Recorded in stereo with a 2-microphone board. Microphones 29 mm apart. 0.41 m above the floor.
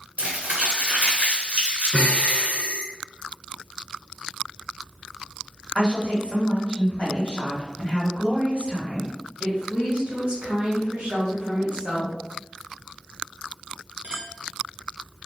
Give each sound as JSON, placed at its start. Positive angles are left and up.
{"t": 0.2, "sound": "crumpling", "side_deg": -50, "distance_m": 0.9}
{"t": 1.9, "sound": "breathing", "side_deg": 50, "distance_m": 0.6}
{"t": 5.8, "sound": "a woman speaking", "side_deg": 45, "distance_m": 1.6}
{"t": 9.4, "sound": "a woman speaking", "side_deg": -30, "distance_m": 1.3}
{"t": 14.0, "sound": "a clink", "side_deg": -50, "distance_m": 0.9}